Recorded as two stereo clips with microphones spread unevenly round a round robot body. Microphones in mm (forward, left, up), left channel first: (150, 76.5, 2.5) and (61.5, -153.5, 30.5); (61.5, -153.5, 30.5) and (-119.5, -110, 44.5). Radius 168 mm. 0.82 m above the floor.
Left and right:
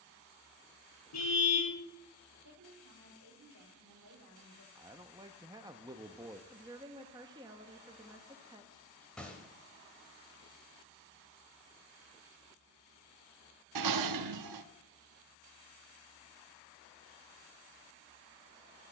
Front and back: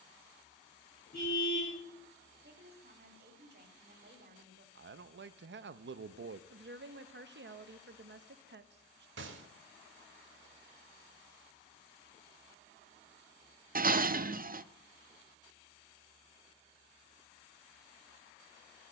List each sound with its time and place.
1.1 s a car horn: 50° left, 4 m
2.4 s a woman speaking: 155° right, 2 m
4.8 s a man speaking: 170° left, 0.6 m
6.5 s a woman speaking: 170° left, 0.9 m
9.2 s a gunshot: 160° left, 0.9 m
13.8 s dishes clattering: 140° right, 0.6 m